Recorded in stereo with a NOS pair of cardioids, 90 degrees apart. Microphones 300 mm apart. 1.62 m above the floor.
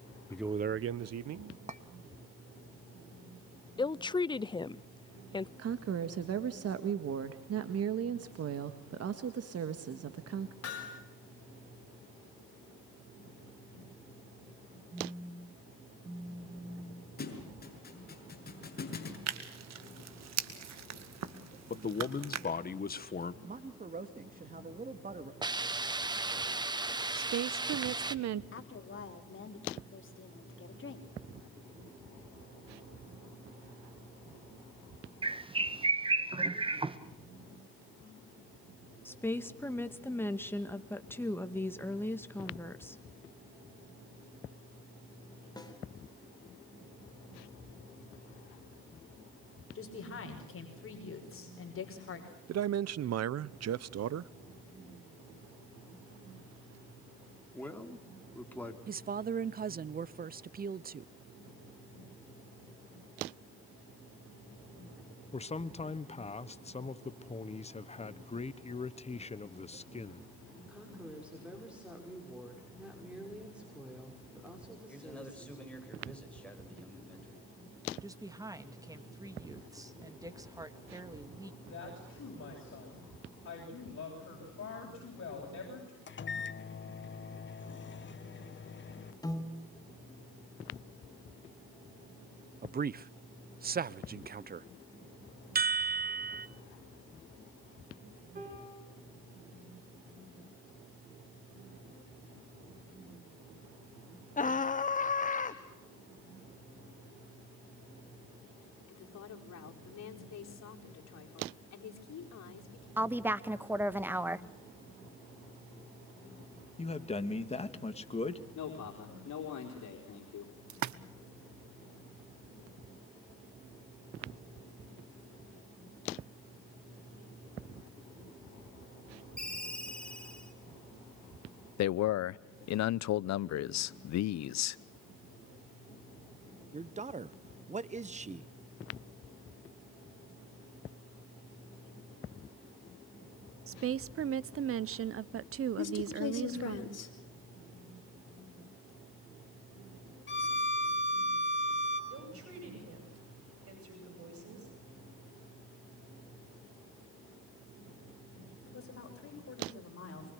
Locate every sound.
0.3 s a man speaking: 10° left, 0.7 m; by 1.6 s 70° right, 2 m
1.7 s a clink: 25° right, 1.7 m
3.8 s a woman speaking: 15° left, 0.5 m
5.6 s a woman speaking: 55° right, 1.7 m
10.6 s hammering: 50° left, 5 m
14.9 s a phone buzzing: 25° right, 3.5 m
17.2 s a thud: 30° left, 6 m
19.3 s tearing paper: 60° right, 2 m
21.7 s a man speaking: 30° left, 1.5 m
23.4 s a man speaking: 30° right, 2.5 m
25.4 s a hiss: 15° right, 1.1 m
27.1 s a woman speaking: 60° right, 1.2 m
28.5 s a woman speaking: 40° left, 4 m
35.2 s a bird: 20° right, 1.4 m
39.0 s a woman speaking: 5° left, 2 m
45.6 s a snare drum: 15° left, 4 m
49.8 s a woman speaking: 45° left, 5 m
52.5 s a man speaking: 55° right, 0.9 m
57.5 s a man speaking: 5° left, 3.5 m
58.9 s a woman speaking: 30° right, 0.7 m
65.3 s a man speaking: 20° left, 1.2 m
70.7 s a woman speaking: 5° right, 6 m
74.9 s a man speaking: 5° left, 7.5 m
78.0 s a woman speaking: 10° right, 2.5 m
81.6 s a woman speaking: 40° left, 9.5 m
86.1 s a microwave: 40° left, 1.2 m
89.2 s a piano: 10° left, 2 m
92.6 s a man speaking: 30° right, 0.8 m
95.5 s a chime: 30° right, 1.3 m
98.3 s a piano: 30° right, 6.5 m
104.4 s a scream: 25° left, 1.3 m
108.9 s a woman speaking: 60° left, 5 m
113.0 s a woman speaking: 5° right, 1.5 m
116.8 s a man speaking: 20° left, 2.5 m
118.5 s a man speaking: 70° left, 4 m
120.7 s a splash: 70° right, 1.0 m
129.4 s a ringtone: 5° left, 4.5 m
131.8 s a man speaking: 65° left, 0.7 m
136.7 s a man speaking: 25° right, 1.2 m
143.7 s a woman speaking: 45° right, 0.8 m
145.8 s a woman speaking: 55° left, 5 m
150.3 s a violin: 40° left, 4.5 m
152.1 s a woman speaking: 50° right, 10 m
158.6 s a woman speaking: 50° left, 6.5 m